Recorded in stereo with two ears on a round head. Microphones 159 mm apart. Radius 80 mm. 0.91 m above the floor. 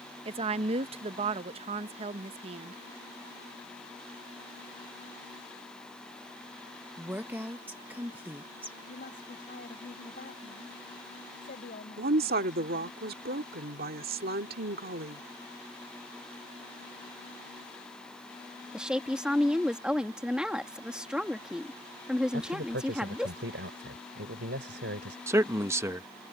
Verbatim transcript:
Its eye moved to the bottle which Hans held in his hand. Workout complete. You must be tired of making back now, said the old man. One side of the rock was broken by a slanting gully. The shape you saw me in was owing to the malice of a stronger king, from whose enchantments you have this. Complete outfit. It will be necessary to... Certainly, sir.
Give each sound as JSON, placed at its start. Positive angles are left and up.
{"t": 0.2, "sound": "a woman speaking", "side_deg": -35}
{"t": 7.0, "sound": "a woman speaking", "side_deg": -10}
{"t": 8.9, "sound": "a woman speaking", "side_deg": 50}
{"t": 12.0, "sound": "a woman speaking", "side_deg": -60}
{"t": 18.7, "sound": "a woman speaking", "side_deg": -5}
{"t": 22.3, "sound": "a man speaking", "side_deg": -70}
{"t": 25.3, "sound": "a man speaking", "side_deg": -15}